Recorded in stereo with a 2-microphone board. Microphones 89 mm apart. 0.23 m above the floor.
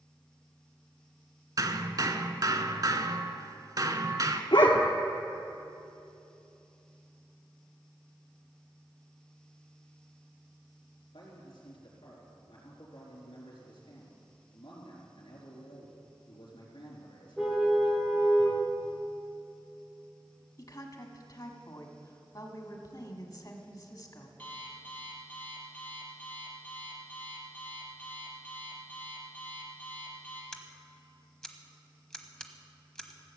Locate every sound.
1.6 s hammering: 45° right (ahead or behind), 0.7 m
4.5 s a dog barking: 65° left (ahead or behind), 1.4 m
11.1 s a man speaking: 70° left (ahead or behind), 4 m
17.4 s a car horn: centre (ahead or behind), 4 m
20.6 s a woman speaking: 45° left (ahead or behind), 1.6 m
24.4 s an alarm clock: 20° left (ahead or behind), 2.5 m
30.5 s scissors: 10° left (ahead or behind), 1.0 m